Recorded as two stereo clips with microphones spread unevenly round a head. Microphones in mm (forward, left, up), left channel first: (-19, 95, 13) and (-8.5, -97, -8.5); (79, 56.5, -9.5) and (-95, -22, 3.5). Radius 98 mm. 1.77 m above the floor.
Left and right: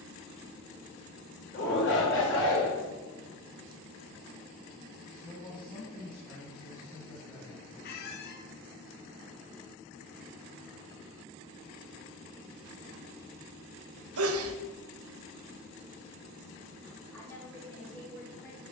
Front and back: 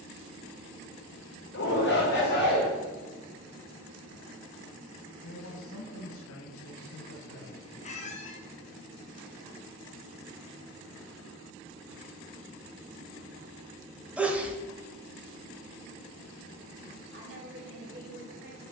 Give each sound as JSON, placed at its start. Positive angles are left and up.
{"t": 1.5, "sound": "a shout", "azimuth_deg": 55, "distance_m": 2.5}
{"t": 5.2, "sound": "a man speaking", "azimuth_deg": 25, "distance_m": 2.0}
{"t": 7.8, "sound": "a squeak", "azimuth_deg": 75, "distance_m": 1.3}
{"t": 14.2, "sound": "a sneeze", "azimuth_deg": -75, "distance_m": 1.0}
{"t": 17.1, "sound": "a woman speaking", "azimuth_deg": 170, "distance_m": 3.5}